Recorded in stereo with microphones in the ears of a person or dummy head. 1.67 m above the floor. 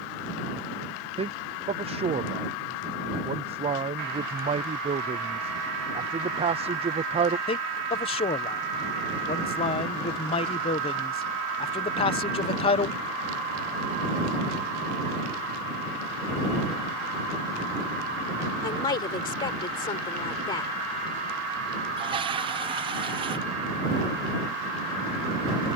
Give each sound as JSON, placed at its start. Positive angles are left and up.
{"t": 1.2, "sound": "a man speaking", "side_deg": -25}
{"t": 7.5, "sound": "a man speaking", "side_deg": 35}
{"t": 18.6, "sound": "a woman speaking", "side_deg": 35}
{"t": 22.0, "sound": "a toilet flushing", "side_deg": -20}